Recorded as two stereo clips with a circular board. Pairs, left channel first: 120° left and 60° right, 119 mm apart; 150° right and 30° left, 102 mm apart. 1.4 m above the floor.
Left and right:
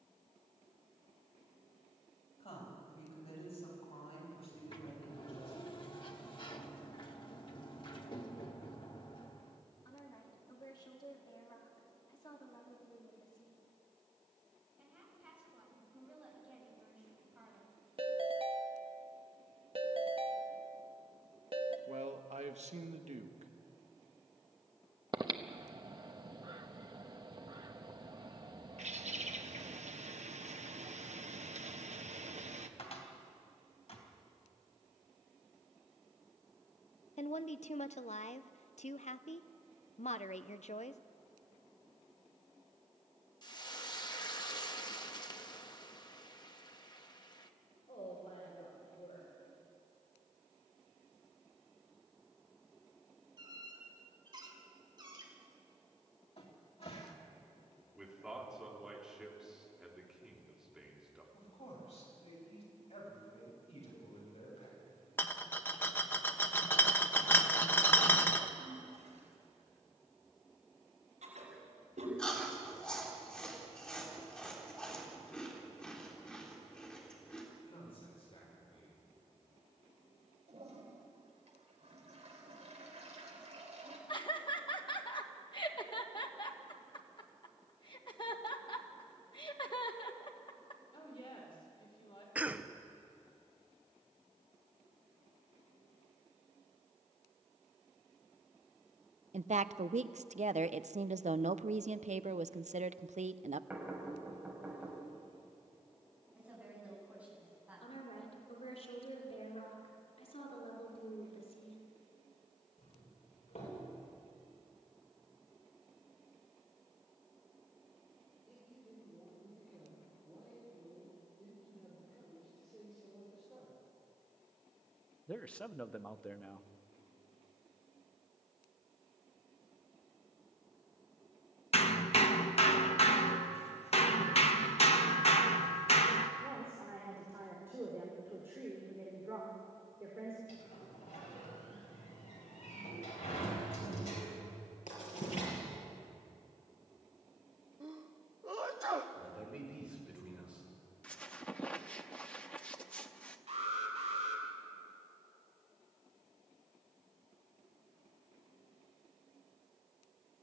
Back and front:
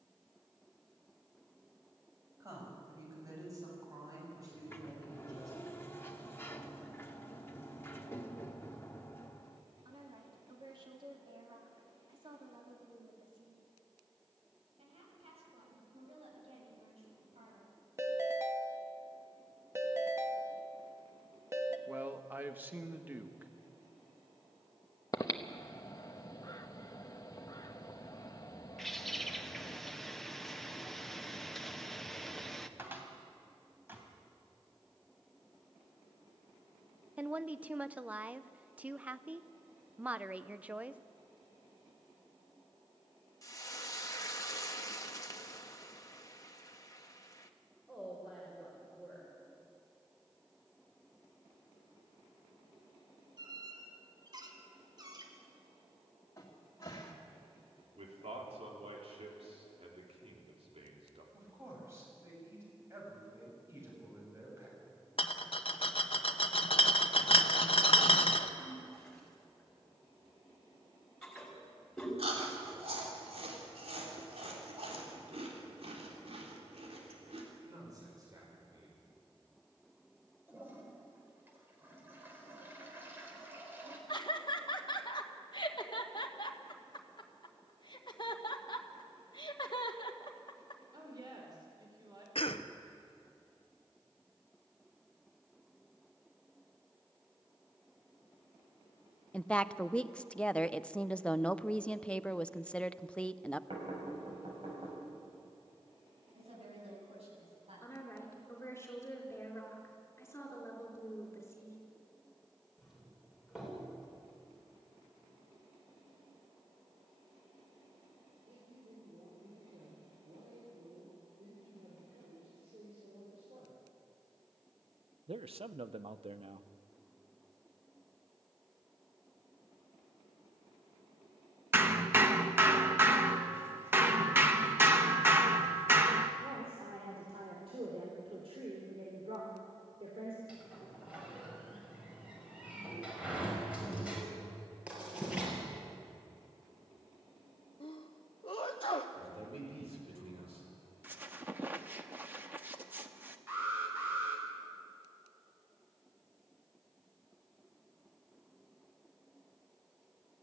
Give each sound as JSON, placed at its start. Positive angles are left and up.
{"t": 2.4, "sound": "a woman speaking", "azimuth_deg": 85, "distance_m": 6.0}
{"t": 4.5, "sound": "a sliding door", "azimuth_deg": 150, "distance_m": 1.3}
{"t": 9.8, "sound": "a woman speaking", "azimuth_deg": 65, "distance_m": 3.5}
{"t": 14.8, "sound": "a woman speaking", "azimuth_deg": 20, "distance_m": 7.5}
{"t": 18.0, "sound": "a ringtone", "azimuth_deg": -30, "distance_m": 1.1}
{"t": 21.9, "sound": "a man speaking", "azimuth_deg": -40, "distance_m": 1.4}
{"t": 25.1, "sound": "breathing", "azimuth_deg": -105, "distance_m": 0.9}
{"t": 28.8, "sound": "a bird", "azimuth_deg": -65, "distance_m": 1.0}
{"t": 32.8, "sound": "a cupboard door", "azimuth_deg": 95, "distance_m": 3.0}
{"t": 37.2, "sound": "a woman speaking", "azimuth_deg": 105, "distance_m": 0.6}
{"t": 43.4, "sound": "frying", "azimuth_deg": 165, "distance_m": 1.0}
{"t": 47.9, "sound": "a woman speaking", "azimuth_deg": 115, "distance_m": 5.0}
{"t": 53.4, "sound": "a squeak", "azimuth_deg": -10, "distance_m": 3.0}
{"t": 56.4, "sound": "a cupboard door", "azimuth_deg": 155, "distance_m": 2.5}
{"t": 58.0, "sound": "a man speaking", "azimuth_deg": 25, "distance_m": 4.5}
{"t": 61.3, "sound": "a man speaking", "azimuth_deg": 90, "distance_m": 7.5}
{"t": 65.2, "sound": "a rattle", "azimuth_deg": -170, "distance_m": 1.0}
{"t": 68.6, "sound": "a toilet flushing", "azimuth_deg": -65, "distance_m": 5.5}
{"t": 72.2, "sound": "chewing", "azimuth_deg": 35, "distance_m": 4.0}
{"t": 77.6, "sound": "a man speaking", "azimuth_deg": 80, "distance_m": 6.0}
{"t": 80.5, "sound": "a toilet flushing", "azimuth_deg": -40, "distance_m": 3.5}
{"t": 84.1, "sound": "laughter", "azimuth_deg": 170, "distance_m": 1.5}
{"t": 90.9, "sound": "a woman speaking", "azimuth_deg": 75, "distance_m": 5.0}
{"t": 92.3, "sound": "a cough", "azimuth_deg": -135, "distance_m": 1.0}
{"t": 99.3, "sound": "a woman speaking", "azimuth_deg": -70, "distance_m": 0.6}
{"t": 103.7, "sound": "knocking", "azimuth_deg": 15, "distance_m": 5.5}
{"t": 106.3, "sound": "a woman speaking", "azimuth_deg": 20, "distance_m": 8.5}
{"t": 107.8, "sound": "a woman speaking", "azimuth_deg": 145, "distance_m": 4.5}
{"t": 112.8, "sound": "a doorbell", "azimuth_deg": 115, "distance_m": 7.5}
{"t": 118.5, "sound": "a man speaking", "azimuth_deg": 35, "distance_m": 5.5}
{"t": 125.3, "sound": "a man speaking", "azimuth_deg": 40, "distance_m": 0.6}
{"t": 131.7, "sound": "hammering", "azimuth_deg": 95, "distance_m": 1.0}
{"t": 136.4, "sound": "a woman speaking", "azimuth_deg": 10, "distance_m": 3.5}
{"t": 140.5, "sound": "a sliding door", "azimuth_deg": 110, "distance_m": 4.5}
{"t": 144.9, "sound": "writing", "azimuth_deg": 110, "distance_m": 7.0}
{"t": 147.8, "sound": "a sneeze", "azimuth_deg": -120, "distance_m": 0.9}
{"t": 149.2, "sound": "a man speaking", "azimuth_deg": 20, "distance_m": 6.5}
{"t": 151.0, "sound": "a squeak", "azimuth_deg": 60, "distance_m": 0.8}
{"t": 153.5, "sound": "an alarm", "azimuth_deg": -40, "distance_m": 4.5}